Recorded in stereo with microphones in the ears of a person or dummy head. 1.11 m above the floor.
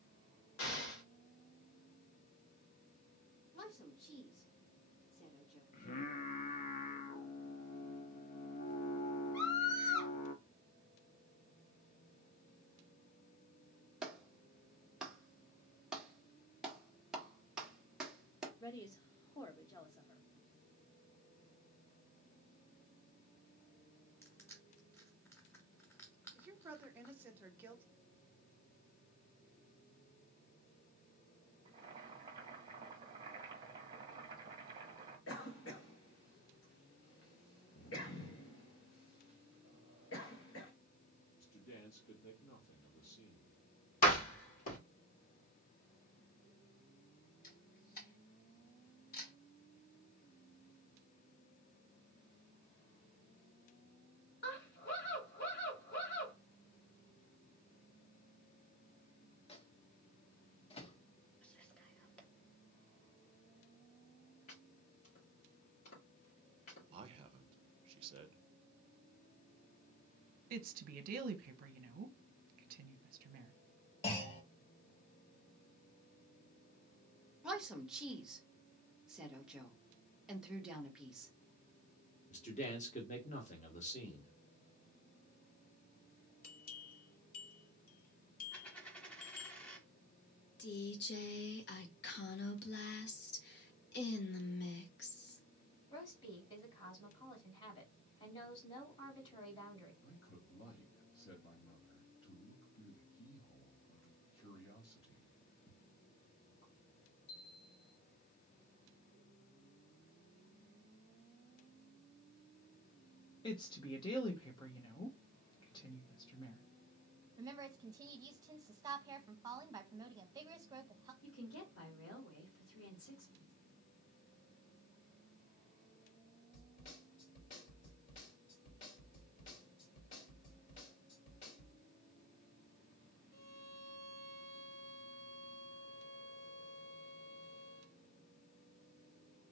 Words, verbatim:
Want some cheese, said Ojo. Reddy is horribly jealous of her. Is your brother innocent or guilty? Mister Dance could make nothing of the scene. I haven't, she said. It's to be a daily paper, you know, continued Mister Merritt. Buy some cheese, said Ojo, and threw down a piece. Mister Dance could make nothing of the scene. D J Iconoblast in the mix. Roast beef is a cosmopolitan habit and knows no arbitrary boundary. I could like, said my mother, to look through the keyhole of curiosity. It's to be a daily paper, you know, continued Mister Merritt. Remember its continued use tends to stop hair from falling by promoting a vigorous growth of health. You can get by railway for three and sixpence.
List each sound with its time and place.
0.6 s an explosion: 85° left, 1.9 m
3.5 s a woman speaking: 50° left (ahead or behind), 1.8 m
5.7 s singing: 50° left (ahead or behind), 0.7 m
9.3 s a scream: 50° left (ahead or behind), 2.5 m
14.0 s a clap: 5° right (ahead or behind), 1.2 m
18.6 s a woman speaking: 25° left (ahead or behind), 0.9 m
24.2 s crushing: 20° left (ahead or behind), 1.3 m
26.4 s a woman speaking: 15° right (ahead or behind), 0.8 m
31.6 s boiling: 30° right (ahead or behind), 1.6 m
35.3 s a cough: 70° left (ahead or behind), 1.3 m
41.4 s a man speaking: 75° left (ahead or behind), 1.6 m
44.0 s a door slam: 50° left (ahead or behind), 2 m
47.4 s a camera shutter: 60° left (ahead or behind), 3 m
54.4 s a scream: 65° left (ahead or behind), 2.5 m
59.5 s a microwave: 35° left (ahead or behind), 0.6 m
61.4 s whispering: centre (ahead or behind), 1.0 m
64.5 s chopping: 45° left (ahead or behind), 2.5 m
66.9 s a man speaking: 35° right (ahead or behind), 0.8 m
70.5 s a woman speaking: 55° right (ahead or behind), 0.8 m
74.0 s a clunk: 35° left (ahead or behind), 2.5 m
77.4 s a woman speaking: 10° right (ahead or behind), 1.1 m
82.3 s a man speaking: 40° left (ahead or behind), 1.2 m
86.4 s a bell: 50° left (ahead or behind), 1.1 m
88.5 s a dropped coin: 15° left (ahead or behind), 1.0 m
90.6 s a woman speaking: 55° left (ahead or behind), 1.0 m
95.9 s a woman speaking: 35° left (ahead or behind), 2.5 m
100.0 s a man speaking: 75° left (ahead or behind), 1.9 m
105.7 s ticking: 35° left (ahead or behind), 1.2 m
107.3 s a chime: 70° left (ahead or behind), 1.4 m
113.4 s a woman speaking: 20° left (ahead or behind), 0.7 m
117.4 s a woman speaking: 20° right (ahead or behind), 0.8 m
121.2 s a woman speaking: 85° left, 2.0 m
126.5 s a snare drum: 40° left (ahead or behind), 3 m
133.3 s a violin: 55° left (ahead or behind), 2.0 m